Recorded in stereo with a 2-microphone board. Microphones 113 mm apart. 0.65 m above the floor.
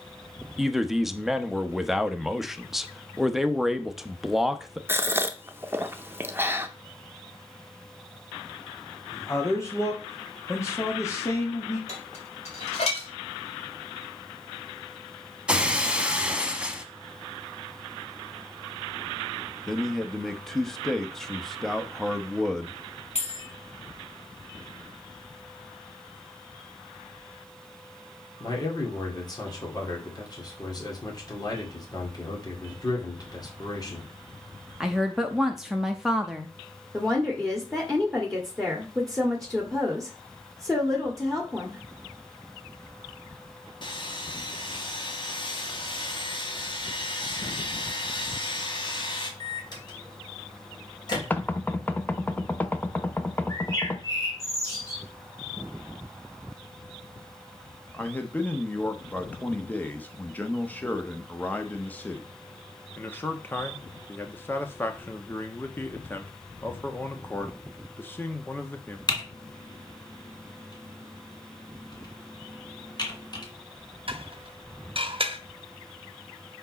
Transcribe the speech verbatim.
Either these men were without emotions, or they were able to block them. Others looked and saw the same weak. Then he had to make two stakes from stout, hard wood. By every word that Sancho uttered, the Duchess was as much delighted as Don Quixote was driven to desperation. I heard but once from my father. The wonder is that anybody gets there with so much to oppose, so little to help one. I had been in New York about twenty days when General Sheridan arrived in the city. In a short time, we had the satisfaction of hearing Wiki attempt, of her own accord, to sing one of the hymns.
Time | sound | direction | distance
0.6 | a man speaking | 5° right (ahead or behind) | 0.6 m
4.9 | a gasp | 20° right (ahead or behind) | 0.6 m
9.1 | a man speaking | 25° left (ahead or behind) | 1.3 m
11.9 | dishes clattering | 80° left | 2.5 m
15.5 | breaking glass | 10° right (ahead or behind) | 0.7 m
19.7 | a man speaking | centre (ahead or behind) | 0.7 m
23.1 | a bell | 80° left | 3 m
28.4 | a man speaking | 35° left (ahead or behind) | 2 m
34.8 | a woman speaking | 5° right (ahead or behind) | 0.8 m
36.9 | a woman speaking | centre (ahead or behind) | 1.4 m
43.8 | sawing | 45° left (ahead or behind) | 1.2 m
49.4 | a microwave | 40° left (ahead or behind) | 2.5 m
51.3 | knocking | 15° left (ahead or behind) | 0.6 m
53.5 | a bird | 30° left (ahead or behind) | 3 m
57.9 | a man speaking | 15° left (ahead or behind) | 0.7 m
63.0 | a man speaking | 20° left (ahead or behind) | 0.8 m
69.1 | typing on a keyboard | 40° left (ahead or behind) | 1.9 m
74.1 | dishes clattering | 55° right (ahead or behind) | 0.8 m